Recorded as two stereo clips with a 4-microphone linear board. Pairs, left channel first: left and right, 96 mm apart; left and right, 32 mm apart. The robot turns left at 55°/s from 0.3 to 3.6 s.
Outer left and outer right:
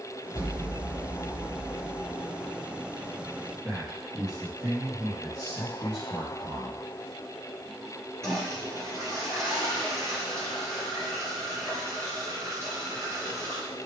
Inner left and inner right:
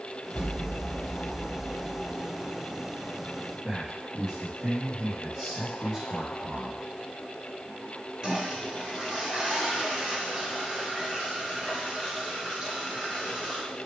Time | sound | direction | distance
0.3 | an explosion | 150° left | 1.6 m
3.6 | a man speaking | 15° right (ahead or behind) | 1.6 m
8.2 | a toilet flushing | 30° right (ahead or behind) | 2.0 m